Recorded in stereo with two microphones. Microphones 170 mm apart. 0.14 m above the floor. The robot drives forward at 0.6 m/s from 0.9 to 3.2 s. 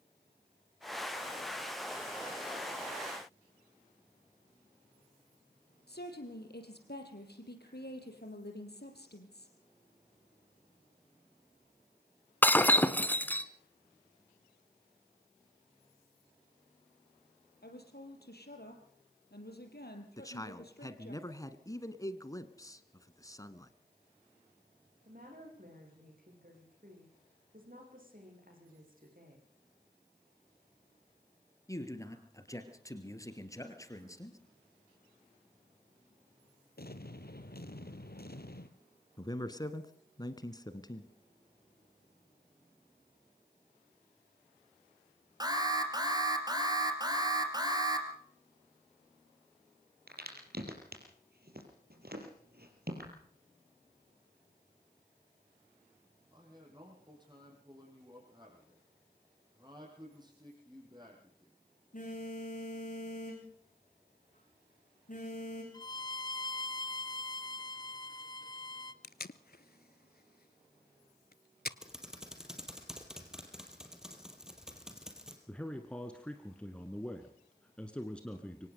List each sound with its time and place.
5.9 s a woman speaking: 75° left (ahead or behind), 3.5 m
12.4 s breaking glass: 10° left (ahead or behind), 0.9 m
17.6 s a woman speaking: 70° left (ahead or behind), 3.5 m
20.2 s a man speaking: 20° left (ahead or behind), 1.2 m
25.1 s a woman speaking: 55° right (ahead or behind), 8.5 m
31.7 s a man speaking: 20° left (ahead or behind), 2.5 m
36.8 s an explosion: 65° left (ahead or behind), 1.5 m
39.2 s a man speaking: 25° left (ahead or behind), 1.3 m
45.4 s an alarm: 25° right (ahead or behind), 2.5 m
50.1 s a crack: 65° right (ahead or behind), 4 m
56.3 s a man speaking: 25° right (ahead or behind), 5.5 m
61.9 s a phone buzzing: 50° left (ahead or behind), 5.5 m
65.7 s a violin: 25° left (ahead or behind), 0.7 m
69.0 s tape being pulled: 65° left (ahead or behind), 0.7 m
71.8 s typing on a keyboard: 5° right (ahead or behind), 3.5 m
75.5 s a man speaking: 5° left (ahead or behind), 1.4 m